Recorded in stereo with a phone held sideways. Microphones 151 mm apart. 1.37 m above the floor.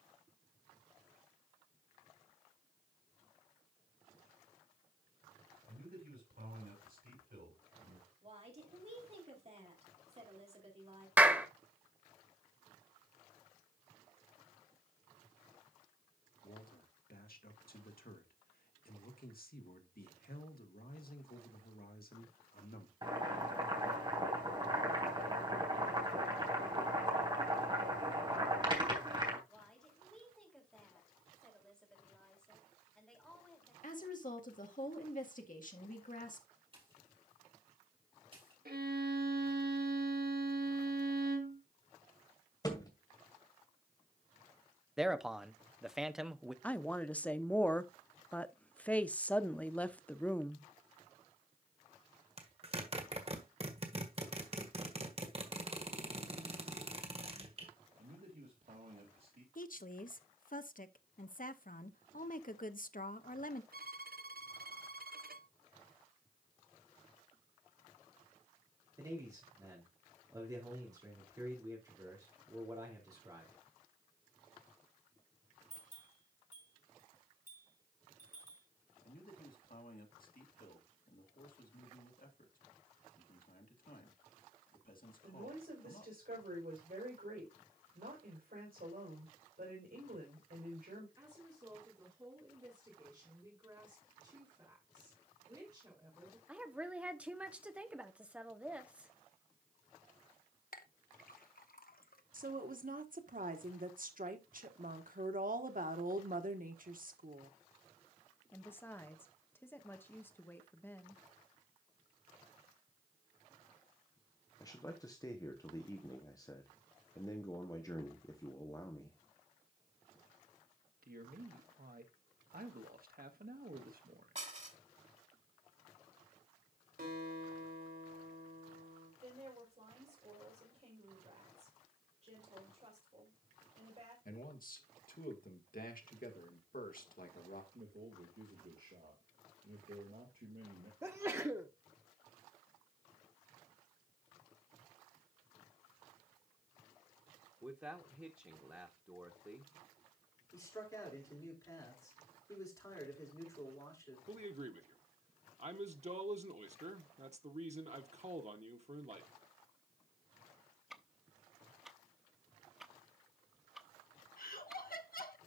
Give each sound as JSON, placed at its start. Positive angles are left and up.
{"t": 5.6, "sound": "a man speaking", "side_deg": -85, "distance_m": 6.5}
{"t": 8.2, "sound": "a woman speaking", "side_deg": -45, "distance_m": 4.0}
{"t": 11.2, "sound": "a clap", "side_deg": -10, "distance_m": 1.0}
{"t": 16.4, "sound": "a man speaking", "side_deg": 80, "distance_m": 1.6}
{"t": 23.0, "sound": "boiling", "side_deg": -30, "distance_m": 3.0}
{"t": 29.5, "sound": "a woman speaking", "side_deg": 5, "distance_m": 4.0}
{"t": 33.8, "sound": "a woman speaking", "side_deg": 60, "distance_m": 1.9}
{"t": 36.7, "sound": "a pop", "side_deg": -35, "distance_m": 3.5}
{"t": 38.6, "sound": "a violin", "side_deg": -80, "distance_m": 1.5}
{"t": 42.6, "sound": "a thud", "side_deg": 25, "distance_m": 2.0}
{"t": 45.0, "sound": "a man speaking", "side_deg": -5, "distance_m": 0.7}
{"t": 46.6, "sound": "a woman speaking", "side_deg": 10, "distance_m": 0.6}
{"t": 52.4, "sound": "a zipper", "side_deg": -40, "distance_m": 1.6}
{"t": 57.9, "sound": "a man speaking", "side_deg": -80, "distance_m": 2.5}
{"t": 59.5, "sound": "a woman speaking", "side_deg": 65, "distance_m": 0.7}
{"t": 63.7, "sound": "a violin", "side_deg": -85, "distance_m": 0.5}
{"t": 69.0, "sound": "a man speaking", "side_deg": -25, "distance_m": 3.0}
{"t": 75.7, "sound": "a bell", "side_deg": -70, "distance_m": 4.5}
{"t": 79.0, "sound": "a man speaking", "side_deg": 70, "distance_m": 2.0}
{"t": 85.2, "sound": "a woman speaking", "side_deg": -85, "distance_m": 5.0}
{"t": 91.2, "sound": "a woman speaking", "side_deg": -25, "distance_m": 3.5}
{"t": 96.5, "sound": "a woman speaking", "side_deg": -10, "distance_m": 1.1}
{"t": 100.7, "sound": "a clink", "side_deg": 75, "distance_m": 0.8}
{"t": 102.3, "sound": "a woman speaking", "side_deg": -65, "distance_m": 1.4}
{"t": 108.5, "sound": "a woman speaking", "side_deg": 15, "distance_m": 1.1}
{"t": 114.6, "sound": "a man speaking", "side_deg": 25, "distance_m": 1.1}
{"t": 121.0, "sound": "a man speaking", "side_deg": -75, "distance_m": 1.2}
{"t": 124.3, "sound": "dishes clattering", "side_deg": -50, "distance_m": 1.7}
{"t": 127.0, "sound": "a guitar", "side_deg": -75, "distance_m": 3.5}
{"t": 129.2, "sound": "a woman speaking", "side_deg": -45, "distance_m": 4.5}
{"t": 134.2, "sound": "a man speaking", "side_deg": 70, "distance_m": 1.8}
{"t": 137.7, "sound": "a man speaking", "side_deg": -75, "distance_m": 2.0}
{"t": 141.0, "sound": "a sneeze", "side_deg": -20, "distance_m": 0.8}
{"t": 147.6, "sound": "a man speaking", "side_deg": -15, "distance_m": 0.8}
{"t": 150.5, "sound": "a man speaking", "side_deg": 25, "distance_m": 4.0}
{"t": 154.3, "sound": "a man speaking", "side_deg": -50, "distance_m": 1.0}
{"t": 160.9, "sound": "ticking", "side_deg": 0, "distance_m": 0.8}
{"t": 164.4, "sound": "laughter", "side_deg": 75, "distance_m": 1.0}